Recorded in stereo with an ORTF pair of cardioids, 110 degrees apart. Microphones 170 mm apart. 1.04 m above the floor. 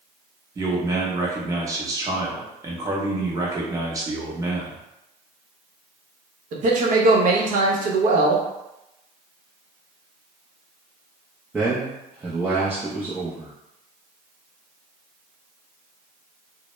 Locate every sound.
0.6 s a man speaking: 20° right, 0.8 m
6.5 s a man speaking: 55° right, 0.8 m
11.5 s a man speaking: 10° right, 0.5 m